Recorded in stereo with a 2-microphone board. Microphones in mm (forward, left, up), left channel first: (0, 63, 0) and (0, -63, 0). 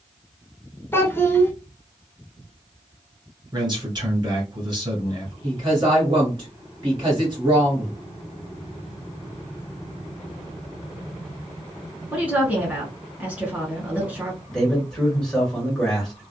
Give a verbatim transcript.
Daddy. Ransford turned back with a sudden effort. Because I won't. Because it's wrong. What are you talking about? Asked your father, a little sharp. Damon threw himself on the grass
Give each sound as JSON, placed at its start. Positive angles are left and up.
{"t": 0.9, "sound": "a child speaking", "side_deg": 15, "distance_m": 0.7}
{"t": 3.5, "sound": "a man speaking", "side_deg": -35, "distance_m": 1.5}
{"t": 5.4, "sound": "a woman speaking", "side_deg": -40, "distance_m": 1.6}
{"t": 12.1, "sound": "a woman speaking", "side_deg": -10, "distance_m": 1.4}
{"t": 14.5, "sound": "a man speaking", "side_deg": 5, "distance_m": 1.8}